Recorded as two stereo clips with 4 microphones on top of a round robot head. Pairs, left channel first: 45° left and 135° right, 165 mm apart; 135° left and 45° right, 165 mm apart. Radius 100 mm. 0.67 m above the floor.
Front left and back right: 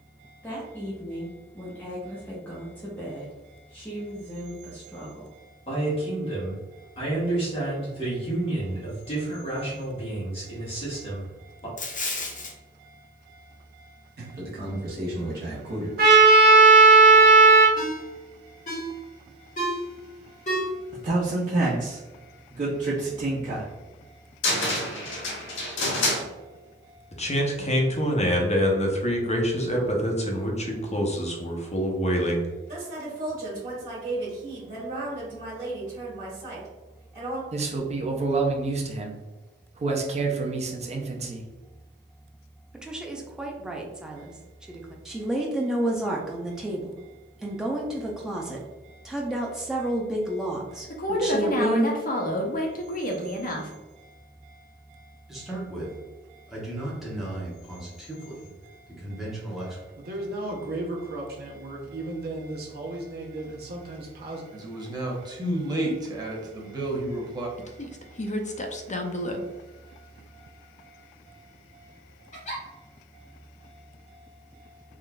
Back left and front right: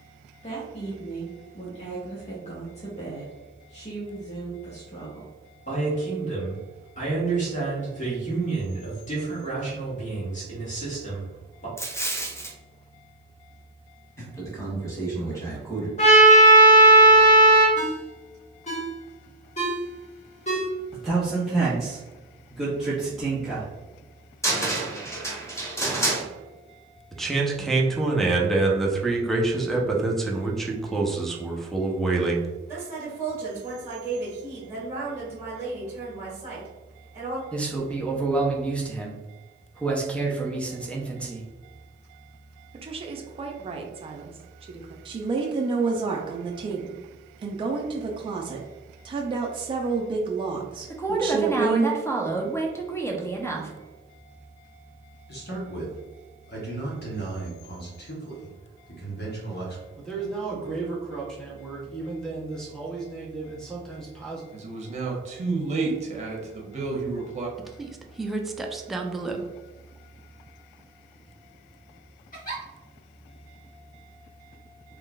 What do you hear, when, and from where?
0.4 s a woman speaking: 120° left, 0.9 m
5.7 s a man speaking: 100° left, 2.0 m
11.8 s an explosion: 65° left, 0.6 m
14.2 s a man speaking: 150° right, 1.8 m
16.0 s a trumpet: 170° right, 0.6 m
17.8 s a ringtone: 90° left, 1.6 m
20.9 s a man speaking: 135° right, 1.2 m
24.4 s a cupboard door: 60° left, 0.8 m
27.1 s a man speaking: 50° left, 0.8 m
32.7 s a woman speaking: 115° right, 1.5 m
37.5 s a man speaking: 145° right, 0.8 m
42.7 s a woman speaking: 50° right, 0.7 m
45.0 s a woman speaking: 50° right, 0.6 m
50.9 s a woman speaking: 65° left, 0.9 m
55.3 s a man speaking: 135° left, 1.2 m
60.0 s a man speaking: 140° right, 1.1 m
64.5 s a man speaking: 75° right, 1.1 m
67.6 s a woman speaking: 45° left, 0.6 m
72.3 s a giggle: 95° left, 1.5 m